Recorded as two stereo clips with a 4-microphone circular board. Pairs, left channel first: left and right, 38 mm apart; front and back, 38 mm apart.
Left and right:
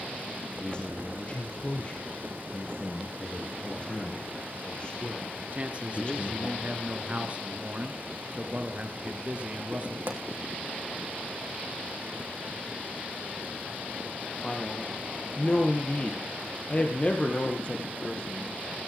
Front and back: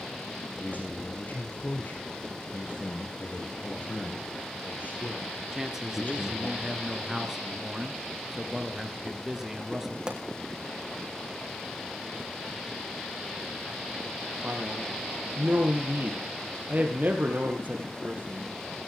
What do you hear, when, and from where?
0.6 s a man speaking: 30° left, 3.5 m
5.5 s a man speaking: 110° right, 1.9 m
10.1 s a pop: 115° right, 3.5 m
14.4 s a man speaking: 145° left, 3.5 m